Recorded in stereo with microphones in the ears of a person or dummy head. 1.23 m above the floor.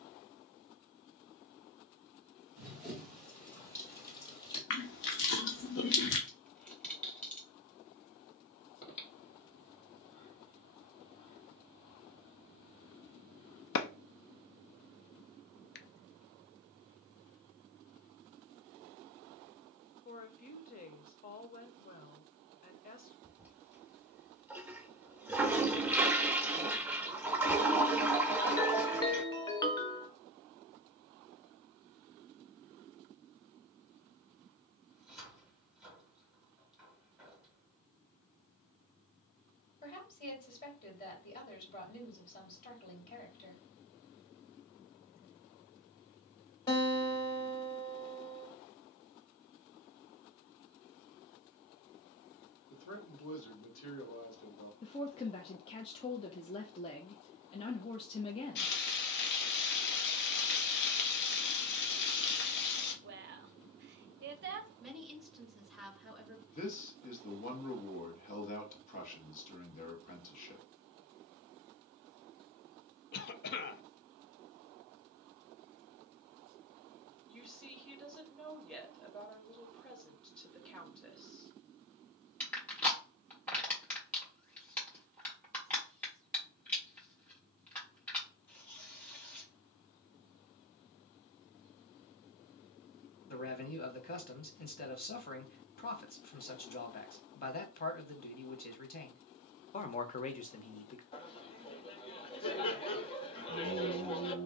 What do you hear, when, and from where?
2.6 s running footsteps: 5° right (ahead or behind), 1.6 m; by 4.6 s 25° left (ahead or behind), 2.5 m
4.7 s crushing: 55° left (ahead or behind), 0.8 m
6.3 s a dropped coin: 5° left (ahead or behind), 1.3 m
8.8 s breathing: 40° left (ahead or behind), 1.9 m
13.8 s a clap: 60° left (ahead or behind), 0.5 m
15.8 s a finger snap: 55° left (ahead or behind), 0.7 m
20.1 s a woman speaking: 45° left (ahead or behind), 0.7 m
23.2 s a toilet flushing: 10° right (ahead or behind), 0.5 m
28.4 s a ringtone: 25° left (ahead or behind), 0.6 m
34.9 s a cupboard door: centre (ahead or behind), 1.8 m
39.8 s a woman speaking: 35° left (ahead or behind), 2.5 m
46.7 s a guitar: 20° left (ahead or behind), 2 m
52.7 s a man speaking: 75° left (ahead or behind), 1.2 m
54.8 s a woman speaking: 30° left (ahead or behind), 0.5 m
58.5 s frying: 60° left (ahead or behind), 1.0 m
63.0 s a woman speaking: 50° right (ahead or behind), 0.5 m
64.8 s a woman speaking: centre (ahead or behind), 1.2 m
66.5 s a man speaking: 40° left (ahead or behind), 1.4 m
73.1 s a cough: 55° left (ahead or behind), 0.8 m
77.3 s a woman speaking: 5° left (ahead or behind), 1.6 m
82.4 s crushing: 10° left (ahead or behind), 1.6 m
88.5 s tearing paper: 15° left (ahead or behind), 1.5 m
93.3 s a man speaking: 45° left (ahead or behind), 1.0 m
99.7 s a man speaking: 40° left (ahead or behind), 0.6 m
101.1 s laughter: 35° left (ahead or behind), 0.7 m
103.3 s singing: 45° left (ahead or behind), 2.0 m